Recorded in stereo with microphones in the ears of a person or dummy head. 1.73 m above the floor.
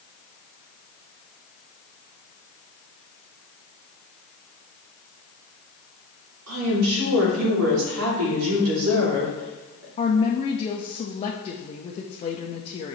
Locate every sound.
6.5 s a woman speaking: 75° right (ahead or behind), 2.5 m
10.0 s a woman speaking: 25° left (ahead or behind), 0.7 m